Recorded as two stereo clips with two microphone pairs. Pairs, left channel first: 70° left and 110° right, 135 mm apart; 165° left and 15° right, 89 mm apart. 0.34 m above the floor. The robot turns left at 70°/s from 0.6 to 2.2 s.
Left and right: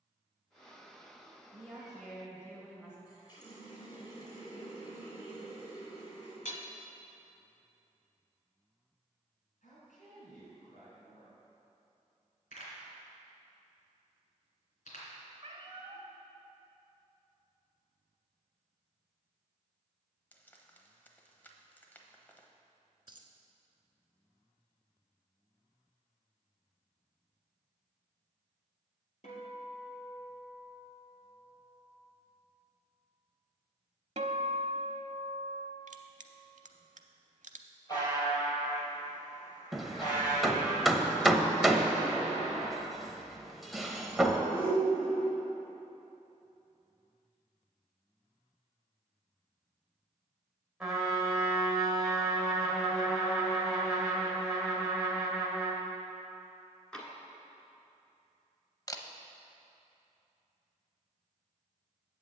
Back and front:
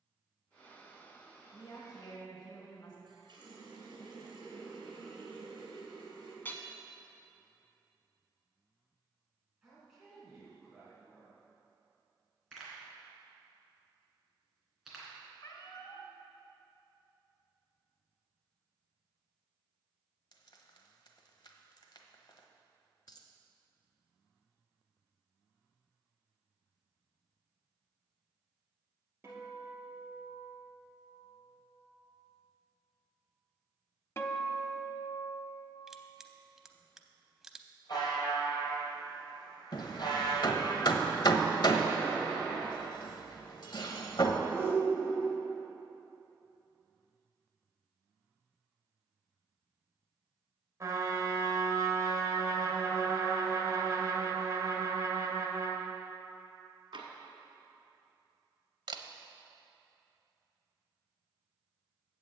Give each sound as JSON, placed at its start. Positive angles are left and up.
{"t": 1.5, "sound": "a woman speaking", "azimuth_deg": -175, "distance_m": 2.0}
{"t": 3.1, "sound": "a running tap", "azimuth_deg": 10, "distance_m": 3.0}
{"t": 6.5, "sound": "hammering", "azimuth_deg": 95, "distance_m": 0.9}
{"t": 9.6, "sound": "a woman speaking", "azimuth_deg": 70, "distance_m": 3.0}
{"t": 12.5, "sound": "a pop", "azimuth_deg": 70, "distance_m": 3.0}
{"t": 15.4, "sound": "a cat meowing", "azimuth_deg": -160, "distance_m": 1.6}
{"t": 20.3, "sound": "frying", "azimuth_deg": 145, "distance_m": 1.0}
{"t": 23.1, "sound": "a dropped coin", "azimuth_deg": -160, "distance_m": 0.9}
{"t": 29.2, "sound": "a guitar", "azimuth_deg": 45, "distance_m": 2.5}
{"t": 34.2, "sound": "a guitar", "azimuth_deg": -135, "distance_m": 0.8}
{"t": 35.9, "sound": "crushing", "azimuth_deg": -100, "distance_m": 0.6}
{"t": 37.9, "sound": "a buzzer", "azimuth_deg": 130, "distance_m": 3.5}
{"t": 39.7, "sound": "hammering", "azimuth_deg": 165, "distance_m": 1.0}
{"t": 44.5, "sound": "a shout", "azimuth_deg": 45, "distance_m": 1.7}
{"t": 50.8, "sound": "a trumpet", "azimuth_deg": -25, "distance_m": 1.8}
{"t": 56.9, "sound": "tapping", "azimuth_deg": -15, "distance_m": 1.3}
{"t": 58.9, "sound": "a camera shutter", "azimuth_deg": 10, "distance_m": 0.6}